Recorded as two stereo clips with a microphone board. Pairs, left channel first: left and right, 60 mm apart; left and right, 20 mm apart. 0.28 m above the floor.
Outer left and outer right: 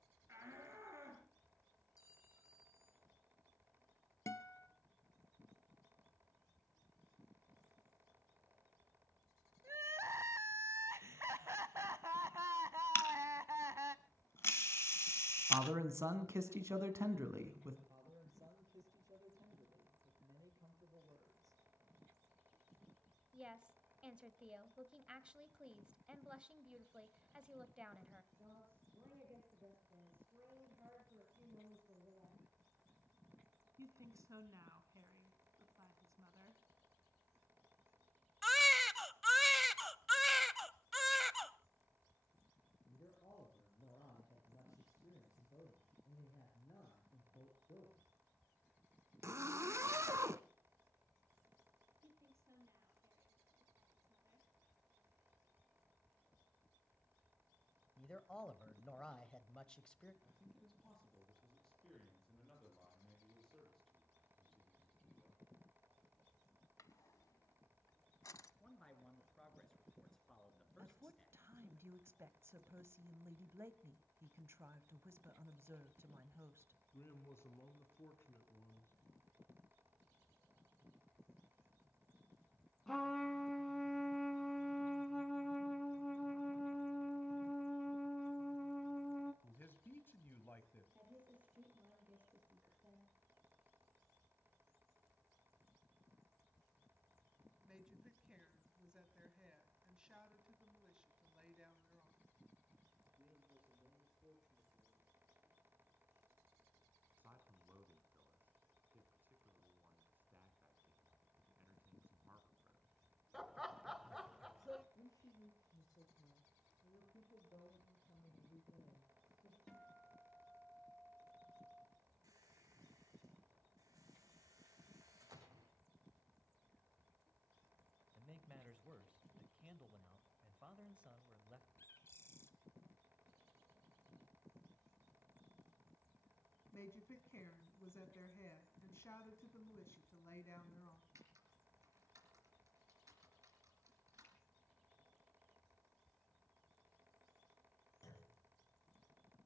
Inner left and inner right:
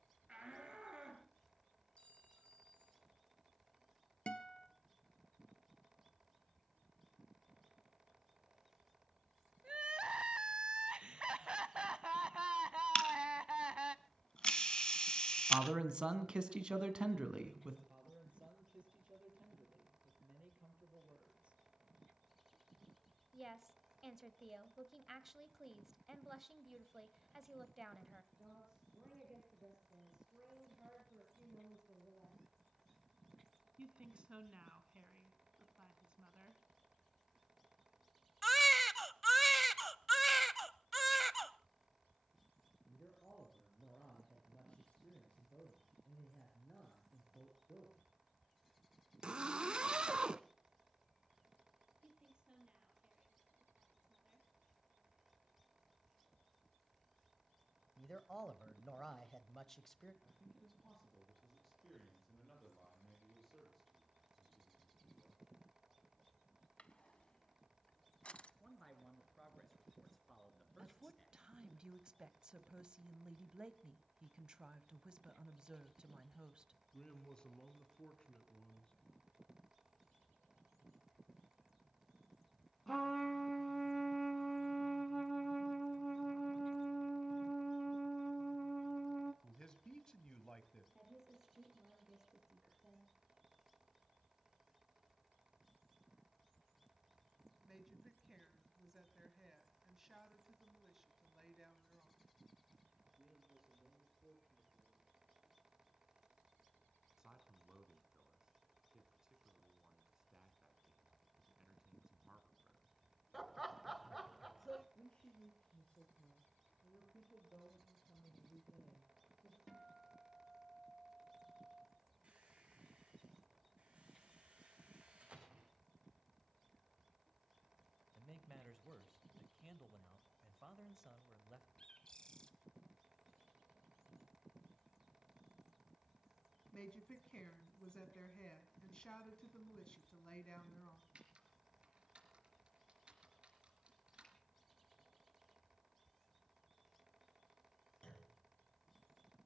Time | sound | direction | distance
0.3 | a shout | 50° right (ahead or behind) | 5 m
2.0 | a clink | 70° left (ahead or behind) | 6 m
4.3 | a guitar | 55° left (ahead or behind) | 1.6 m
9.6 | crying | 50° right (ahead or behind) | 0.6 m
12.9 | a camera shutter | 45° left (ahead or behind) | 2.5 m
15.5 | a man speaking | 50° right (ahead or behind) | 2.5 m
17.9 | a man speaking | 70° right (ahead or behind) | 6.5 m
23.3 | a woman speaking | 15° right (ahead or behind) | 1.4 m
28.3 | a woman speaking | 35° right (ahead or behind) | 7 m
33.8 | a woman speaking | 60° right (ahead or behind) | 2 m
38.4 | a baby crying | centre (ahead or behind) | 0.7 m
42.9 | a man speaking | 65° left (ahead or behind) | 4.5 m
49.2 | a zipper | 50° right (ahead or behind) | 0.7 m
52.0 | a woman speaking | 50° right (ahead or behind) | 5.5 m
58.0 | a man speaking | 15° left (ahead or behind) | 1.1 m
60.2 | a man speaking | 10° left (ahead or behind) | 9 m
66.8 | a drawer | 65° left (ahead or behind) | 0.6 m
68.6 | a man speaking | 10° left (ahead or behind) | 3.5 m
70.8 | a woman speaking | 45° right (ahead or behind) | 1.2 m
76.9 | a man speaking | 45° left (ahead or behind) | 3 m
82.9 | a trumpet | 10° left (ahead or behind) | 1.2 m
89.4 | a man speaking | 35° left (ahead or behind) | 1.8 m
91.0 | a woman speaking | 25° right (ahead or behind) | 6 m
97.7 | a woman speaking | 15° right (ahead or behind) | 2.5 m
103.2 | a man speaking | 15° right (ahead or behind) | 7 m
107.2 | a man speaking | 30° right (ahead or behind) | 3 m
113.3 | laughter | 5° right (ahead or behind) | 0.9 m
115.0 | a woman speaking | 75° left (ahead or behind) | 5 m
119.7 | a guitar | 10° left (ahead or behind) | 3 m
122.2 | a squeak | 85° right | 6 m
128.1 | a man speaking | 20° right (ahead or behind) | 1.2 m
131.8 | a bird | 45° left (ahead or behind) | 1.1 m
136.7 | a woman speaking | 45° left (ahead or behind) | 1.9 m
141.2 | typing on a keyboard | 60° right (ahead or behind) | 4 m
144.2 | a finger snap | 40° left (ahead or behind) | 6 m
148.0 | a clunk | 60° left (ahead or behind) | 4.5 m